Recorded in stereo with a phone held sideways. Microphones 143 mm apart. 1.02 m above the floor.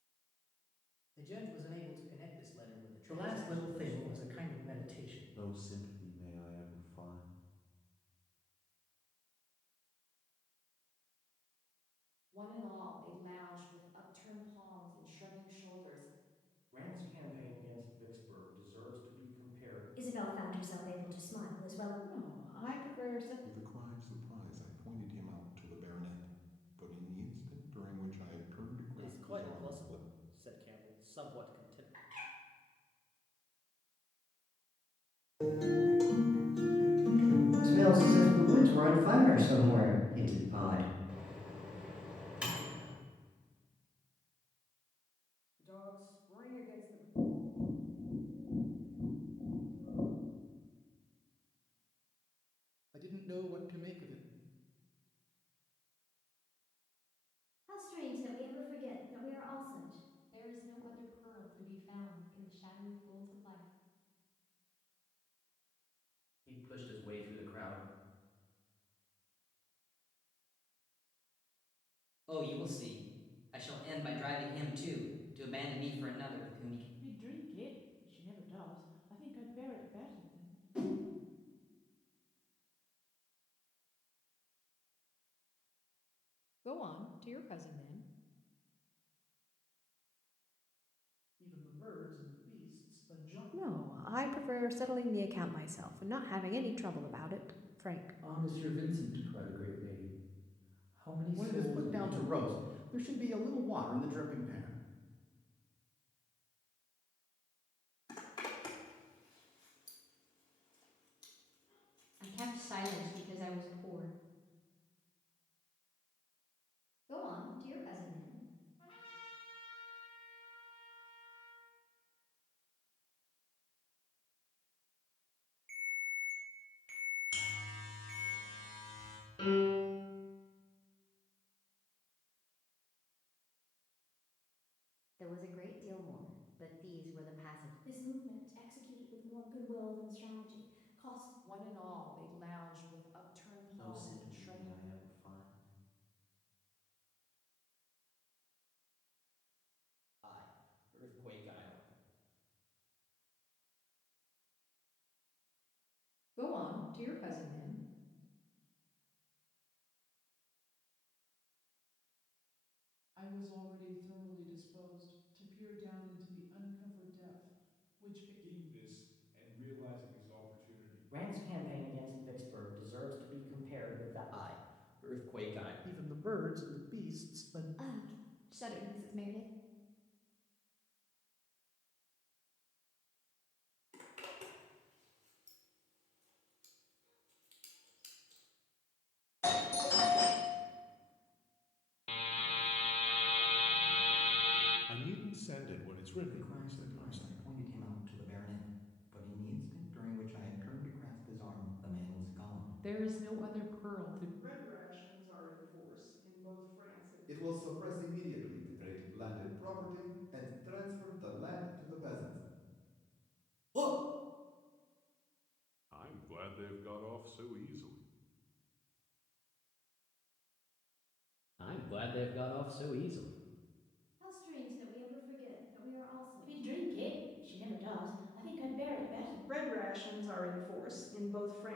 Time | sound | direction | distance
1.2 | a man speaking | 20° left (ahead or behind) | 1.8 m
3.1 | a man speaking | 5° right (ahead or behind) | 1.7 m
5.3 | a man speaking | 30° left (ahead or behind) | 0.9 m
12.3 | a woman speaking | 60° right (ahead or behind) | 2.5 m
16.7 | a man speaking | 80° right | 3 m
20.0 | a woman speaking | 75° left (ahead or behind) | 1.7 m
22.0 | a woman speaking | 40° left (ahead or behind) | 1.4 m
23.4 | a man speaking | 45° right (ahead or behind) | 1.2 m
29.0 | a man speaking | 40° right (ahead or behind) | 0.9 m
31.9 | a bird | 65° right (ahead or behind) | 2 m
35.4 | a guitar | centre (ahead or behind) | 2.5 m
37.6 | a man speaking | 80° right | 1.7 m
41.1 | a microwave | 5° right (ahead or behind) | 1.8 m
45.6 | a woman speaking | 30° left (ahead or behind) | 1.7 m
47.1 | tapping | 50° left (ahead or behind) | 1.9 m
52.9 | a man speaking | 25° right (ahead or behind) | 0.9 m
57.7 | a woman speaking | 10° right (ahead or behind) | 1.8 m
60.3 | a woman speaking | 40° left (ahead or behind) | 2.5 m
66.5 | a man speaking | 20° left (ahead or behind) | 2.5 m
72.3 | a man speaking | 5° right (ahead or behind) | 2.0 m
77.0 | a woman speaking | centre (ahead or behind) | 0.9 m
80.8 | a whoosh | 10° right (ahead or behind) | 1.5 m
86.7 | a woman speaking | 50° left (ahead or behind) | 0.5 m
91.4 | a man speaking | 25° left (ahead or behind) | 1.5 m
93.5 | a woman speaking | 20° right (ahead or behind) | 0.5 m
98.2 | a man speaking | 25° right (ahead or behind) | 1.7 m
101.4 | a man speaking | 10° right (ahead or behind) | 1.3 m
108.1 | a zipper | 30° left (ahead or behind) | 1.6 m
112.2 | a woman speaking | 20° right (ahead or behind) | 1.5 m
117.1 | a woman speaking | 50° left (ahead or behind) | 2 m
118.8 | a trumpet | 35° left (ahead or behind) | 3 m
125.7 | a ringtone | 65° right (ahead or behind) | 2.5 m
127.3 | a buzzer | 30° left (ahead or behind) | 2.5 m
129.4 | a piano | 35° left (ahead or behind) | 2.5 m
135.2 | a woman speaking | 15° left (ahead or behind) | 0.9 m
137.8 | a woman speaking | 55° left (ahead or behind) | 1.5 m
141.4 | a woman speaking | centre (ahead or behind) | 1.7 m
143.8 | a man speaking | 30° left (ahead or behind) | 1.9 m
150.2 | a man speaking | 50° right (ahead or behind) | 1.3 m
156.4 | a woman speaking | 55° left (ahead or behind) | 1.5 m
163.2 | a woman speaking | 40° right (ahead or behind) | 2.5 m
168.4 | a man speaking | 75° right (ahead or behind) | 2.5 m
171.1 | a man speaking | 65° right (ahead or behind) | 2 m
174.3 | a man speaking | 5° right (ahead or behind) | 1.3 m
175.8 | a man speaking | 25° right (ahead or behind) | 0.8 m
177.8 | a woman speaking | 5° right (ahead or behind) | 0.6 m
183.9 | a zipper | 55° right (ahead or behind) | 1.5 m
189.4 | a doorbell | 15° left (ahead or behind) | 1.0 m
192.1 | a buzzer | 50° left (ahead or behind) | 0.7 m
194.9 | a man speaking | 45° left (ahead or behind) | 0.6 m
196.2 | a man speaking | 15° left (ahead or behind) | 2.0 m
202.8 | a woman speaking | 5° right (ahead or behind) | 0.9 m
204.4 | a woman speaking | 70° right (ahead or behind) | 2 m
207.3 | a man speaking | 55° right (ahead or behind) | 2.5 m
213.8 | a shout | 60° right (ahead or behind) | 1.2 m
215.9 | a man speaking | 15° right (ahead or behind) | 0.6 m
221.6 | a man speaking | 50° left (ahead or behind) | 0.6 m
224.2 | a woman speaking | 70° right (ahead or behind) | 3 m
226.4 | a woman speaking | 75° right (ahead or behind) | 2.5 m
229.5 | a woman speaking | 5° right (ahead or behind) | 2.0 m